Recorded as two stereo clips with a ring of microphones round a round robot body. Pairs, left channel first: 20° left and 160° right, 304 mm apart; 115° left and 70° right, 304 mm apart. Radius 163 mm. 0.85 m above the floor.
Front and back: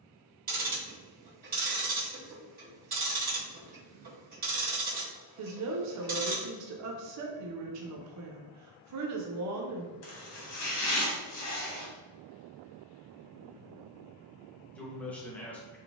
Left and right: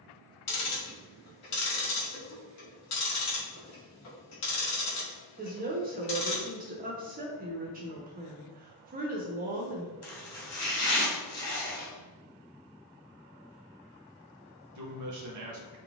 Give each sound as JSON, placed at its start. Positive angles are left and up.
{"t": 0.5, "sound": "ticking", "azimuth_deg": 140, "distance_m": 1.1}
{"t": 5.4, "sound": "a woman speaking", "azimuth_deg": -130, "distance_m": 0.5}
{"t": 10.0, "sound": "chopping", "azimuth_deg": 65, "distance_m": 1.0}
{"t": 14.8, "sound": "a man speaking", "azimuth_deg": -65, "distance_m": 0.7}